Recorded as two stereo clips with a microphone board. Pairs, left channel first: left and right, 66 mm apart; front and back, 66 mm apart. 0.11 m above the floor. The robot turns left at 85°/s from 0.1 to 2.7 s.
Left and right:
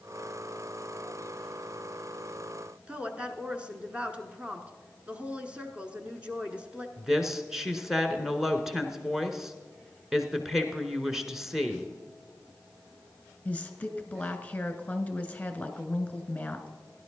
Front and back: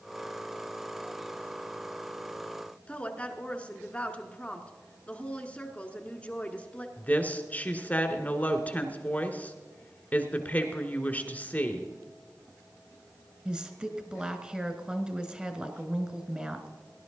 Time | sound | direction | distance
2.9 | a woman speaking | 45° right | 1.2 m
7.0 | a woman speaking | 10° right | 1.2 m
13.4 | a woman speaking | 125° left | 1.1 m